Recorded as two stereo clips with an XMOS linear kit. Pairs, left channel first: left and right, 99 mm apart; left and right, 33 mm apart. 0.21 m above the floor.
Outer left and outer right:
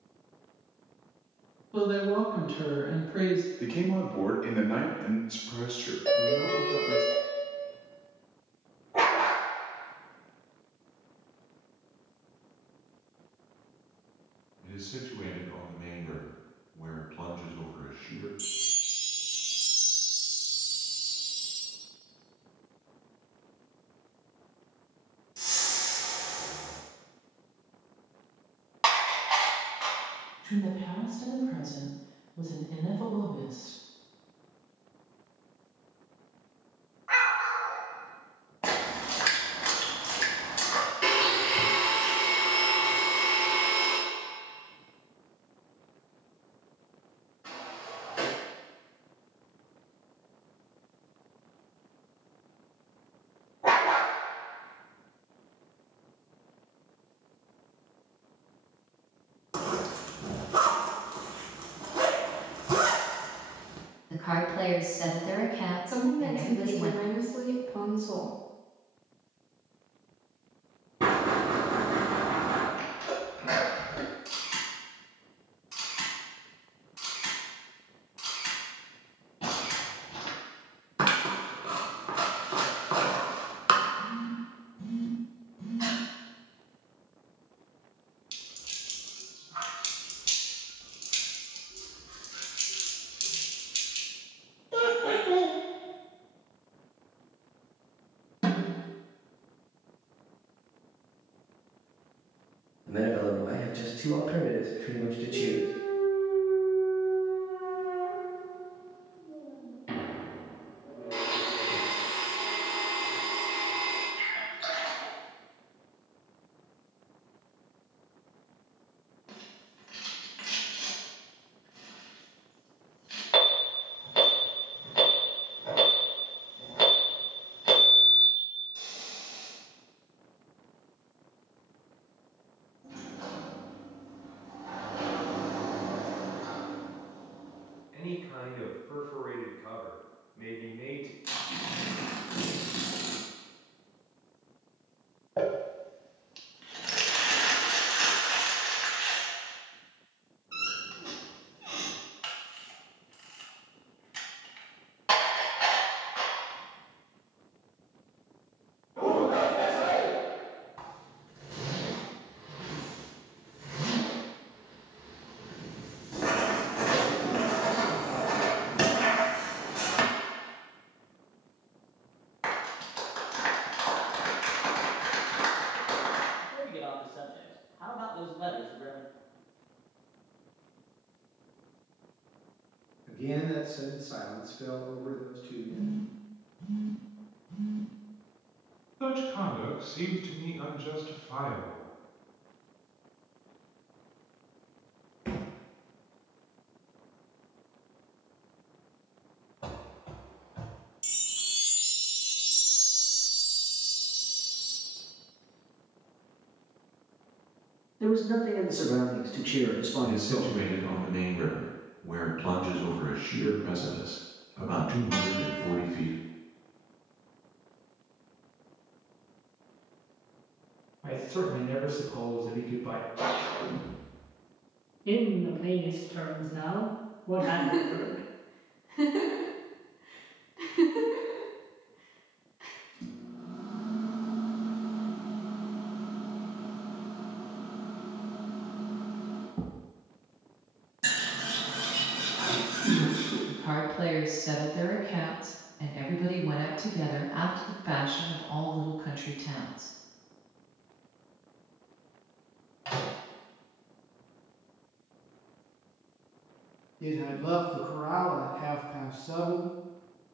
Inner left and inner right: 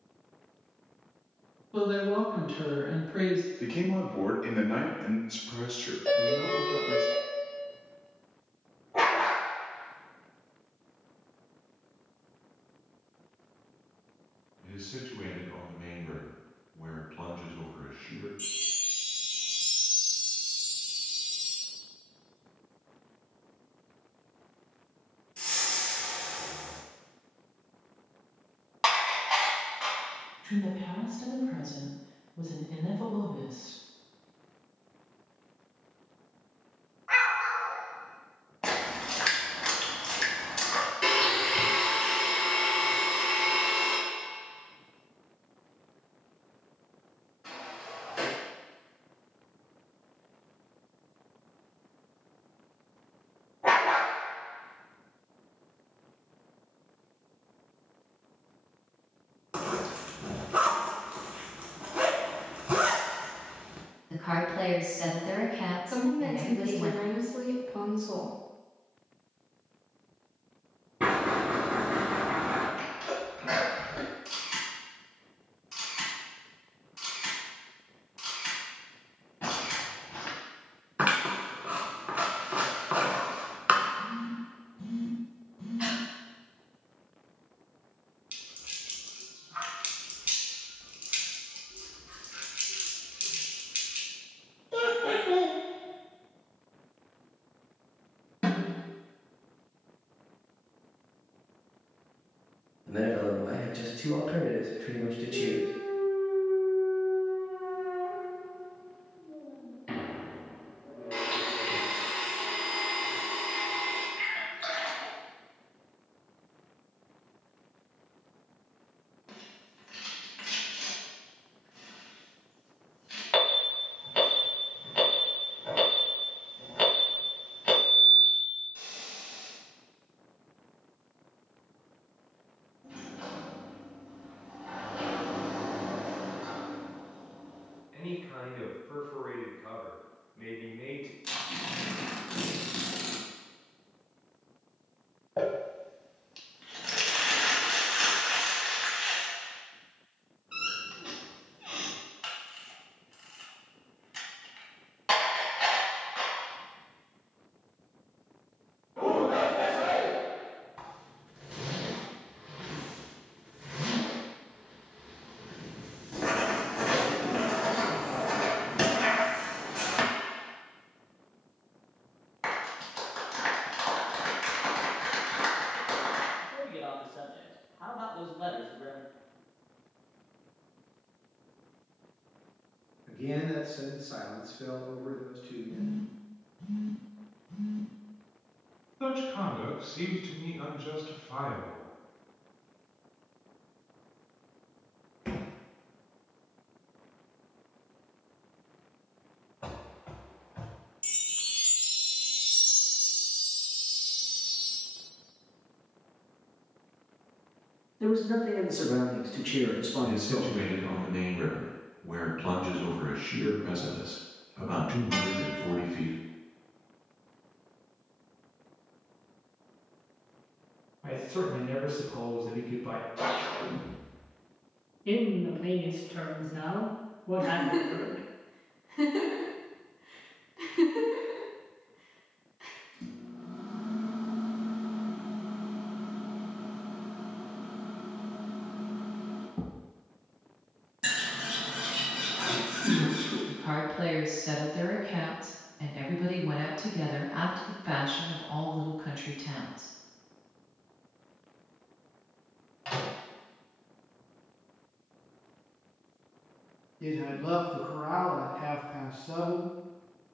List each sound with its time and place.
1.7 s a woman speaking: 15° right (ahead or behind), 1.4 m
3.6 s a man speaking: 10° left (ahead or behind), 1.0 m
6.0 s a doorbell: 20° left (ahead or behind), 1.4 m
8.9 s a dog barking: 5° right (ahead or behind), 1.3 m
14.6 s a man speaking: 35° left (ahead or behind), 1.3 m
18.4 s a chime: 50° left (ahead or behind), 1.0 m
25.4 s a whoosh: 40° left (ahead or behind), 0.7 m
28.8 s dishes clattering: 5° right (ahead or behind), 0.9 m
30.4 s a woman speaking: 30° left (ahead or behind), 1.7 m
37.1 s an explosion: 5° right (ahead or behind), 1.6 m
38.6 s a splash: 20° left (ahead or behind), 0.7 m
41.0 s a blender: 15° left (ahead or behind), 1.2 m
47.4 s a sliding door: 10° left (ahead or behind), 1.4 m
53.6 s a dog barking: 45° left (ahead or behind), 1.9 m
59.5 s a zipper: 45° right (ahead or behind), 0.6 m
64.1 s a woman speaking: 20° left (ahead or behind), 1.5 m
65.9 s a woman speaking: 20° right (ahead or behind), 1.0 m
71.0 s knocking: 45° right (ahead or behind), 1.1 m
72.8 s a sneeze: 25° right (ahead or behind), 1.3 m
74.2 s a camera shutter: centre (ahead or behind), 1.6 m
79.4 s footsteps: 80° left, 0.9 m
81.0 s scissors: 60° right (ahead or behind), 0.6 m
84.0 s a phone buzzing: 10° left (ahead or behind), 1.1 m
85.8 s breathing: 35° right (ahead or behind), 1.2 m
88.3 s a rattle: 60° right (ahead or behind), 0.6 m
94.7 s laughter: 15° left (ahead or behind), 1.6 m
98.4 s a snare drum: 50° left (ahead or behind), 1.7 m
102.9 s a man speaking: 20° right (ahead or behind), 1.4 m
105.3 s a clunk: 30° left (ahead or behind), 1.8 m
111.1 s a blender: 40° left (ahead or behind), 0.8 m
114.2 s a splash: 55° left (ahead or behind), 1.1 m
119.3 s a rattle: centre (ahead or behind), 1.2 m
123.3 s an alarm: 35° left (ahead or behind), 1.2 m
128.8 s frying: 55° right (ahead or behind), 1.0 m
132.8 s a sliding door: 35° right (ahead or behind), 0.6 m
137.9 s a man speaking: 25° left (ahead or behind), 1.6 m
141.2 s tearing paper: 20° left (ahead or behind), 0.6 m
145.4 s crumpling: 5° right (ahead or behind), 0.6 m
150.5 s a squeak: 35° right (ahead or behind), 0.7 m
152.2 s a camera shutter: 5° left (ahead or behind), 0.8 m
155.1 s dishes clattering: 15° left (ahead or behind), 1.7 m
159.0 s a shout: 30° left (ahead or behind), 1.3 m
160.8 s a zipper: 30° right (ahead or behind), 1.3 m
166.1 s writing: 5° left (ahead or behind), 1.0 m
172.4 s a clap: 5° right (ahead or behind), 1.5 m
176.4 s a man speaking: 15° right (ahead or behind), 1.2 m
183.1 s a man speaking: 15° right (ahead or behind), 1.4 m
185.7 s a phone buzzing: 25° left (ahead or behind), 1.4 m
189.0 s a man speaking: 5° left (ahead or behind), 1.4 m
195.2 s a thud: 10° left (ahead or behind), 1.6 m
199.6 s running footsteps: 55° left (ahead or behind), 0.8 m
201.0 s a chime: 55° left (ahead or behind), 0.5 m
208.0 s a man speaking: 15° left (ahead or behind), 1.1 m
210.0 s a man speaking: 15° right (ahead or behind), 1.2 m
215.1 s a guitar: 10° left (ahead or behind), 1.8 m
221.0 s a man speaking: 25° right (ahead or behind), 1.4 m
223.2 s a whoosh: 10° left (ahead or behind), 1.9 m
225.1 s a woman speaking: 30° left (ahead or behind), 1.8 m
227.4 s a giggle: 10° right (ahead or behind), 0.9 m
232.9 s a microwave: 10° left (ahead or behind), 1.8 m
239.6 s a thud: 20° right (ahead or behind), 0.6 m
241.0 s a bird: 30° right (ahead or behind), 1.5 m
243.5 s a woman speaking: 20° right (ahead or behind), 1.2 m
252.8 s a microwave: 25° left (ahead or behind), 1.0 m
257.0 s a man speaking: 30° left (ahead or behind), 1.9 m